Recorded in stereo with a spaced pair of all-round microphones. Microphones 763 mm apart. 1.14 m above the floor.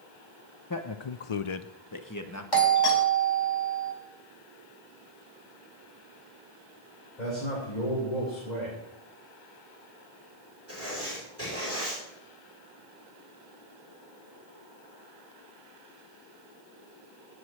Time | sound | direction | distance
0.7 | a man speaking | 25° left (ahead or behind) | 0.7 m
2.5 | a doorbell | 30° left (ahead or behind) | 1.7 m
7.2 | a man speaking | 65° left (ahead or behind) | 4.5 m
10.7 | writing | 15° left (ahead or behind) | 5.5 m